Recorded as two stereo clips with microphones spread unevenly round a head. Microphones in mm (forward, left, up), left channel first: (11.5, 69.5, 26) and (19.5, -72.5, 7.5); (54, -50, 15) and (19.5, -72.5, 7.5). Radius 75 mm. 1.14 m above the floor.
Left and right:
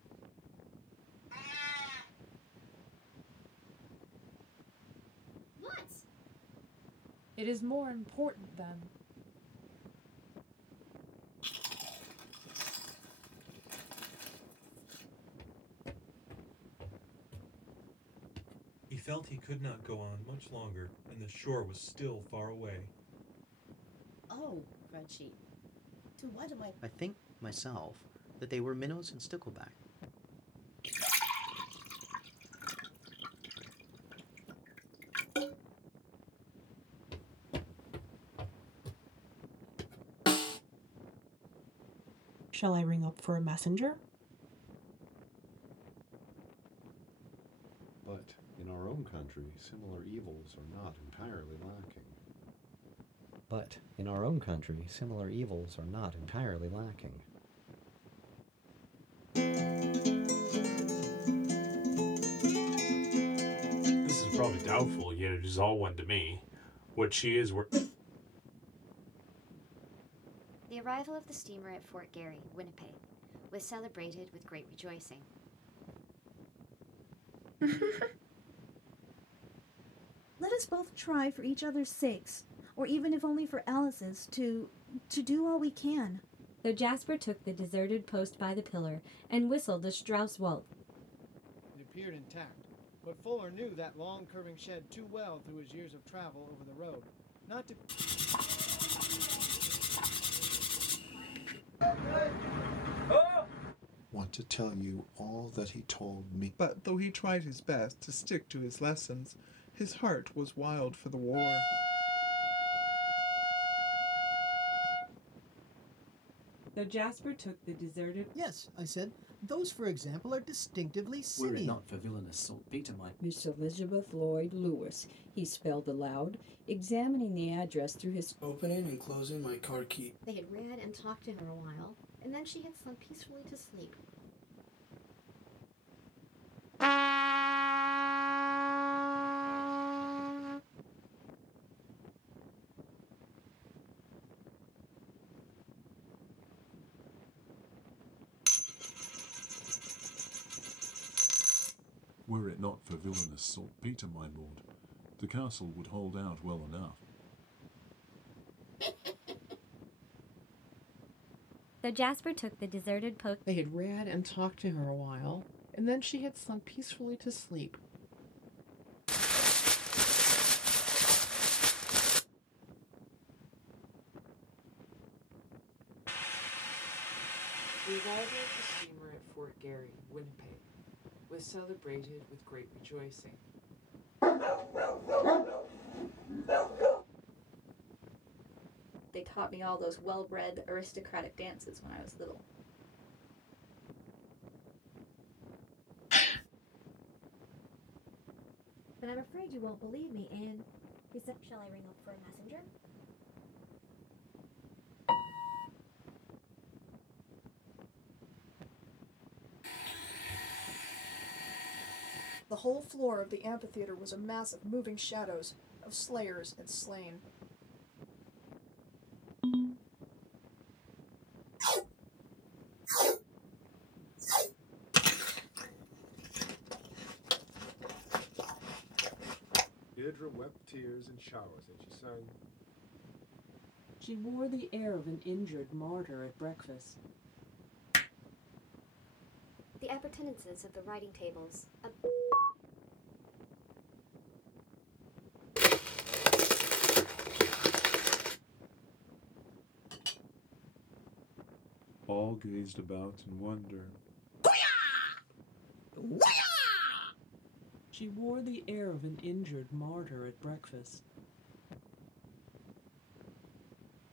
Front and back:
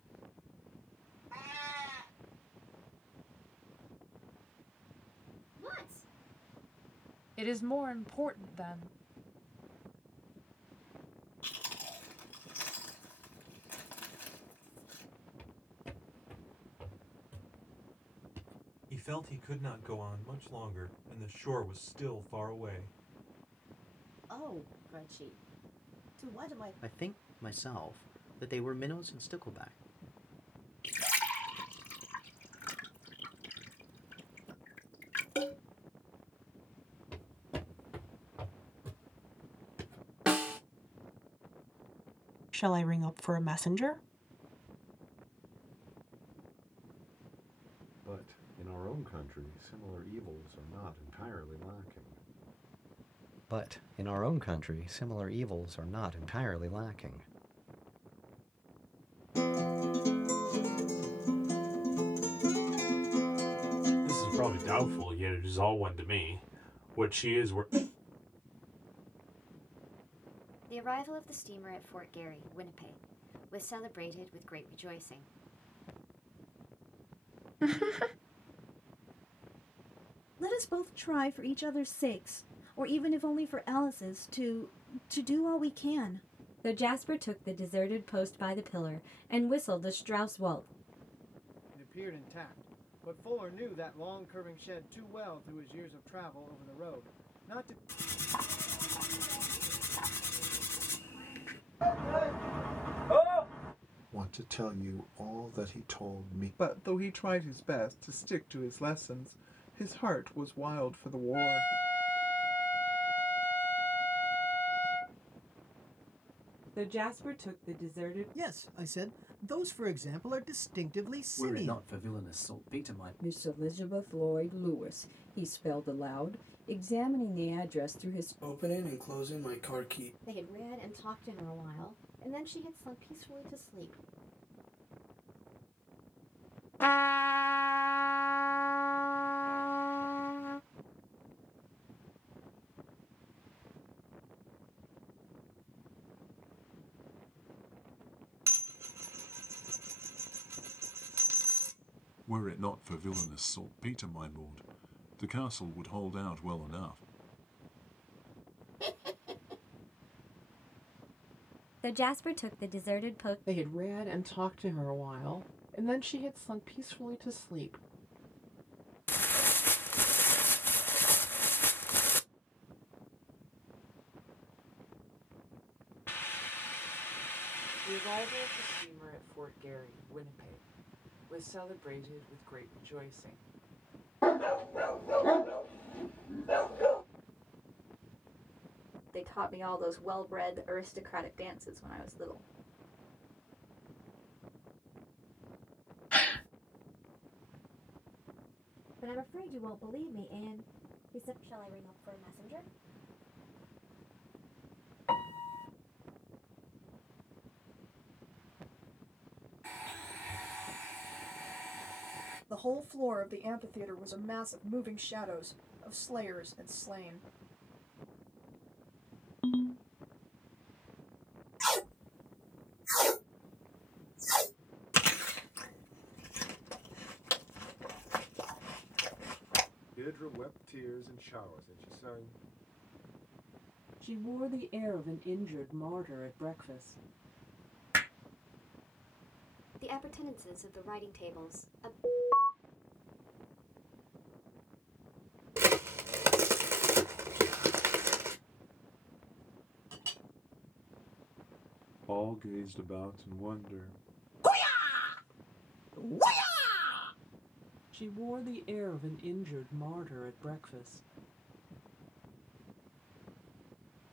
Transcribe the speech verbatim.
What? It is more important than... He felt he could not go on much longer, and the shore was still far away. Oh, cried she. To what am I... I think, myself, that they were minnows and stickleback. Shall I ring up for a messenger? But in our own country, similar evils are not entirely lacking. But in our own country, similar evils are not entirely lacking. This is probably doubtful, yet it is all one to me. What she is were... The arrival of the steamer at Fort Garry, Winnipeg, was celebrated with great rejoicing. Let us both try for each other's sakes, or even if only for Alice's, to to do all we can. So Jasper took the deserted post by the pillar and whistled a Strauss waltz. It appeared intact, but Fuller knew that long curving shed too well through his years of travel over the road, not to... Want to tell you all that he told me. But though he tried his best to stick to his lessons, his heart was wild for the war. So Jasper took the deserted... Yes, I said, those, for example, are distinctively simian. Were it not for villainous saltpeter, my... Miss Elizabeth Lloyd Lewis, he spelled aloud, examining the address through his... Opening and closing my car key. They had read and talked to her a while, and then she had sunk peacefully to sleep. Were it not for villainous saltpeter, my lord, the castle would hold out well enough. So Jasper took the deserted post... They had read and talked to her a while, and then she had sunk peacefully to sleep. The arrival of the steamer at Fort Garry, Winnipeg, was celebrated with great rejoicing. They taught me all those well-bred aristocratic dances when I was little. But I'm afraid you won't believe me, Anne. He said, shall I ring up for a messenger? The whole floor of the amphitheater was a mass of moving shadows, of slayers and slain. Deirdre wept tears and showers, and she sang. She wore the air of an injured martyr at breakfast. The appurtenances of the writing tables. Uh All gazed about in wonder. She wore the air of an injured martyr at breakfast.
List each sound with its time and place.
1.3 s a cat meowing: 130° left, 3 m
5.6 s a woman speaking: 140° left, 3 m
7.4 s a woman speaking: 40° right, 1.1 m
11.4 s chewing: 20° left, 1.7 m
15.4 s footsteps: 55° left, 1.3 m; by 18.6 s 170° left, 1.9 m
18.9 s a man speaking: 125° left, 3 m
24.3 s a woman speaking: 130° left, 1.5 m
26.8 s a man speaking: 5° right, 1.1 m
30.8 s a splash: 20° left, 2.5 m
37.1 s footsteps: 80° left, 1.4 m; by 40.0 s 160° left, 2.5 m
40.3 s a snare drum: 145° left, 1.0 m
42.5 s a woman speaking: 50° right, 1.0 m
48.0 s a man speaking: 145° left, 1.3 m
53.5 s a man speaking: 75° right, 0.6 m
59.4 s a guitar: 55° left, 1.1 m
64.0 s a man speaking: 135° left, 3 m
67.7 s a whoosh: 165° left, 1.6 m
70.7 s a woman speaking: 5° right, 1.3 m
77.6 s laughter: 70° right, 0.6 m
80.4 s a woman speaking: 25° left, 1.4 m
86.6 s a woman speaking: 35° left, 1.0 m
91.7 s a man speaking: 60° left, 0.9 m
97.9 s cutlery clinking: 45° left, 0.7 m
101.8 s a shout: 120° left, 1.1 m
104.1 s a man speaking: 150° left, 0.9 m
106.6 s a woman speaking: 75° left, 0.9 m
111.3 s a trumpet: 40° left, 1.0 m
116.8 s a woman speaking: 135° left, 1.5 m
118.3 s a man speaking: 150° right, 0.7 m
121.4 s a man speaking: 50° left, 1.7 m
123.2 s a woman speaking: 50° left, 1.4 m
128.4 s keys jangling: 40° left, 1.3 m
130.3 s a woman speaking: 100° left, 2.0 m
136.8 s a trumpet: 10° left, 0.8 m
148.5 s dishes clattering: straight behind, 1.2 m
152.3 s a man speaking: 45° right, 1.3 m
158.8 s laughter: 130° left, 3 m
161.8 s a woman speaking: 15° left, 0.6 m
163.5 s a woman speaking: 115° left, 1.1 m
169.1 s tearing paper: 10° left, 0.6 m
176.1 s a hiss: 20° left, 1.1 m
177.8 s a woman speaking: 135° left, 3 m
184.2 s a dog barking: 40° left, 0.9 m
189.1 s a woman speaking: 130° left, 3 m
196.1 s a gasp: 95° left, 0.6 m
199.0 s a woman speaking: 85° left, 1.2 m
201.4 s a woman speaking: 115° left, 2.5 m
205.1 s a piano: 40° left, 0.9 m
209.6 s a blender: 125° left, 3.5 m
212.5 s a woman speaking: 155° left, 1.7 m
219.4 s a ringtone: 5° right, 0.6 m
221.6 s tape being pulled: 40° right, 0.9 m
224.9 s chewing: 30° left, 1.4 m
230.0 s a man speaking: 40° left, 1.9 m
234.0 s a woman speaking: 160° left, 2.5 m
237.9 s hammering: 145° left, 1.7 m
239.8 s a woman speaking: 15° left, 2.5 m
242.0 s an alarm: 25° left, 2.5 m
245.6 s a crack: 175° left, 0.7 m
249.9 s a clink: 165° left, 2 m
252.1 s a man speaking: 110° left, 1.0 m
254.4 s a shout: 70° left, 0.8 m
257.9 s a woman speaking: 135° left, 1.1 m